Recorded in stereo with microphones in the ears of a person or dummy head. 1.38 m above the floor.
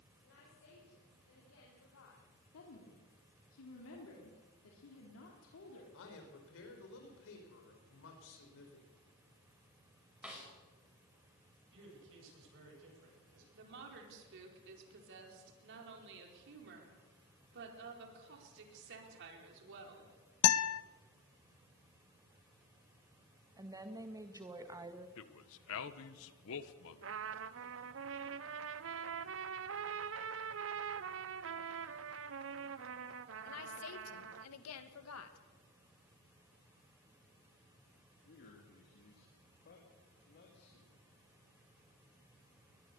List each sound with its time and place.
0.2 s a woman speaking: 80° left, 5.5 m; by 2.3 s 70° left (ahead or behind), 3.5 m
2.5 s a woman speaking: 80° left, 3.5 m
5.9 s a man speaking: 65° left (ahead or behind), 5 m
10.2 s a snare drum: 5° right (ahead or behind), 5.5 m
11.7 s a man speaking: 70° right (ahead or behind), 9 m
13.6 s a woman speaking: 65° right (ahead or behind), 4.5 m
20.4 s a guitar: 80° left, 0.8 m
23.6 s a woman speaking: 20° right (ahead or behind), 1.7 m
25.2 s a man speaking: 70° left (ahead or behind), 1.3 m
27.0 s a trumpet: 65° right (ahead or behind), 0.8 m
33.5 s a woman speaking: 80° left, 1.9 m
38.2 s a man speaking: 50° left (ahead or behind), 3 m